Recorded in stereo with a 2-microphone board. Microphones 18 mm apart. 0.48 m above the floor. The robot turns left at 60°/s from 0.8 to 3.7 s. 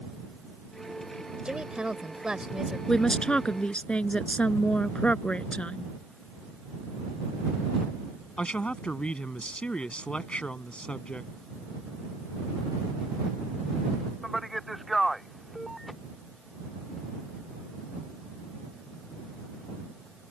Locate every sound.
1.4 s a woman speaking: 75° right; by 2.8 s 155° right
2.9 s a woman speaking: 150° left; by 5.9 s 100° left
8.4 s a woman speaking: 70° left (ahead or behind)
14.2 s a man speaking: centre (ahead or behind)